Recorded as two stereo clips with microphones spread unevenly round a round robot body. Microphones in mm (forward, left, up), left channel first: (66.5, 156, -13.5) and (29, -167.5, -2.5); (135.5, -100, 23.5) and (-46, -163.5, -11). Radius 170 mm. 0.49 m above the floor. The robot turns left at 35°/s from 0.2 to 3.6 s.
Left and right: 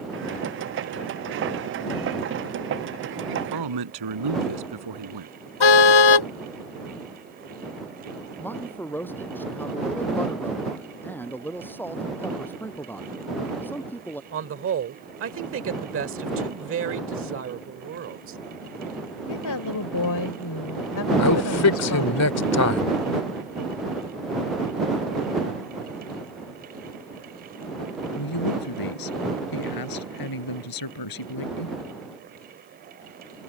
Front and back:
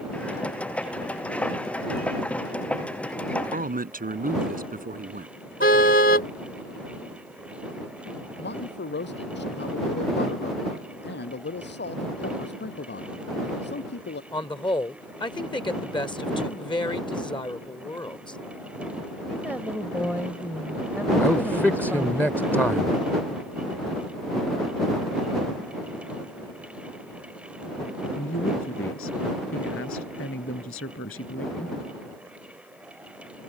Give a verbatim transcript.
Carl meant to remove this before he went. Mutton for roasting should have a little butter and a little salt and pepper sprinkled on it. Some people... On the whole, I think they get the best of two very desirable worlds. That little boy, you know, I'll fix him next time. Sir Percy Blakeney.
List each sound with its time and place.
3.5 s a man speaking: 120° right
5.6 s a car horn: 85° left
8.4 s a man speaking: straight ahead
14.3 s a man speaking: 50° right
19.3 s a woman speaking: 110° left
21.2 s a man speaking: 110° left
28.1 s a woman speaking: 70° left